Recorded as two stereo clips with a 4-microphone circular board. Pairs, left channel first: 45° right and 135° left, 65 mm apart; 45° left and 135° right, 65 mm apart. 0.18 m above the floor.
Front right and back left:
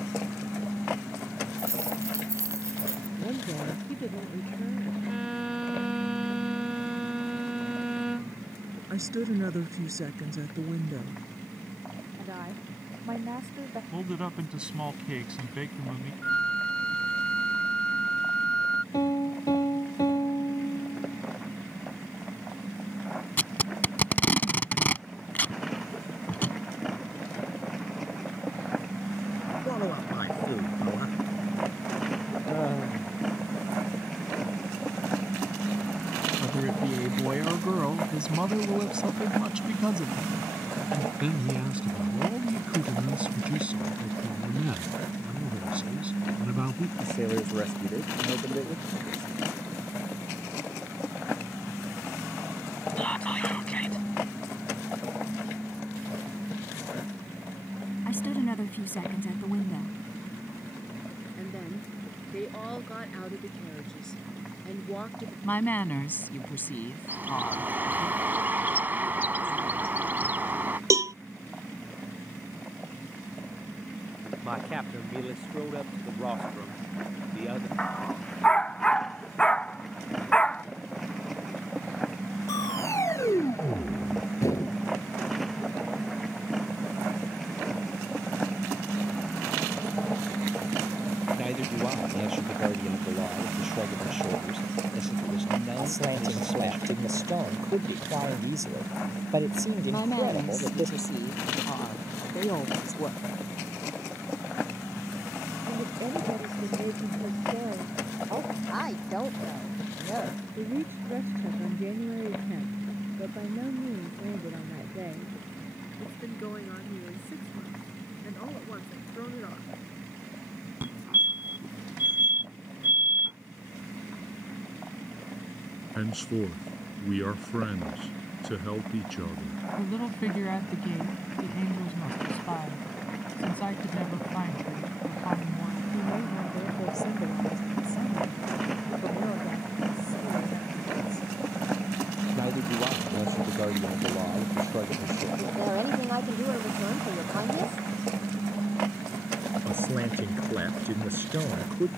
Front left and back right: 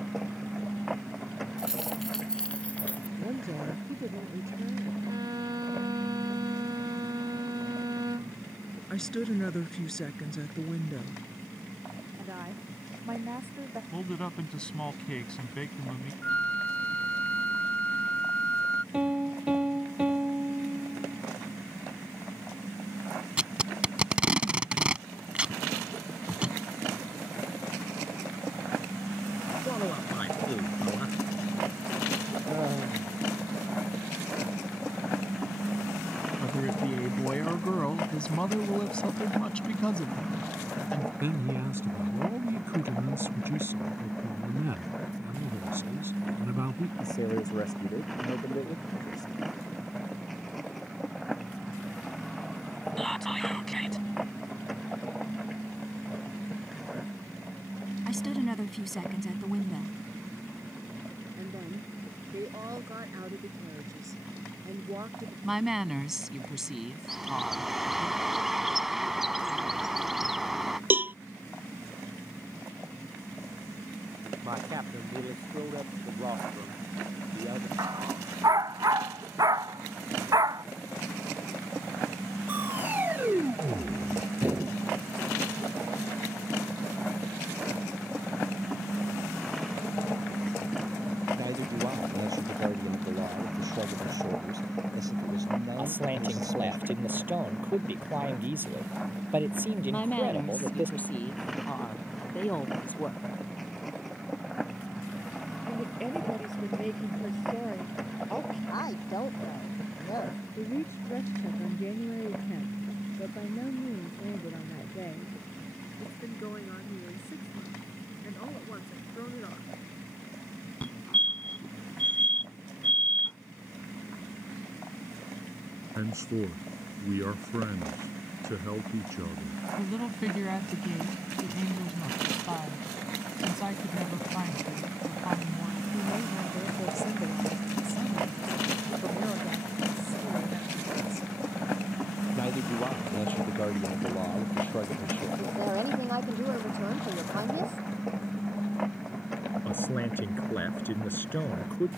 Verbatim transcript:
Wonder if he didn't return. I stood another few seconds at the window. And I, my master, the... Fold it up into small cakes and bake them immediately. His mother will have suffered much because of him. Then he asked about all the accoutrements which he saw at former men, and the horses, and about the sailors rescued it and opened it with I stood another few seconds at the window. And then they all got out of the carriages and walked... My manners, you perceive, are... My captain merely strode up to the rostrum, the other... Neither do I, answered the guardian of the law with a shrug of his shoulders, as if it was no slanting cleft in the stone could be climbed easily, but it seemed incredible that this received are, they always were. And if anybody's been making her story, oh, I don't know. No. We reached Westchester on January tenth, but by no means landed on that day. It's been going on nearly six months, and all at once I've thrown it off. Henceforth, we are friends to help each other. The little figure at the gate, the angel's note expired, since I could never find her upon the morning. You may have therefore symbolized Sunday, the world that neither do I, answered the guardian of the law with a shrug of his shoulders. Is there anything I can do in return for your kindness? A slanting cleft in the stone could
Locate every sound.
1.6 s keys jangling: 150° left; by 3.1 s 100° left
3.2 s a woman speaking: 105° right
5.0 s a violin: 145° right
8.9 s a woman speaking: 125° left
12.2 s a woman speaking: 170° left
13.9 s a man speaking: 90° left
16.2 s a flute: 10° left
18.9 s a piano: 65° right
23.4 s tape being pulled: 80° right
29.6 s a man speaking: 20° right
32.5 s laughter: 105° right
36.4 s a man speaking: 85° left
41.2 s a man speaking: 165° right
47.0 s a man speaking: 35° left
53.0 s whispering: 30° right
58.0 s a woman speaking: 40° right
61.4 s a woman speaking: 125° right
65.4 s a woman speaking: 60° right
67.1 s a bird: 145° left
70.9 s a cowbell: 165° left
74.4 s a man speaking: 145° right
77.8 s a dog barking: 120° right
82.5 s crushing: 75° right
91.4 s a man speaking: 145° right
95.8 s a man speaking: 165° left
99.9 s a woman speaking: 20° right
105.7 s a woman speaking: 130° left
108.7 s a woman speaking: 40° left
110.6 s a woman speaking: 85° left
116.0 s a woman speaking: 5° left
120.8 s a fire alarm: 95° left
126.0 s a man speaking: 135° right
129.8 s a woman speaking: 65° right
135.9 s a woman speaking: 50° right
142.3 s a man speaking: 105° left
145.4 s a woman speaking: straight behind
149.7 s a man speaking: 90° left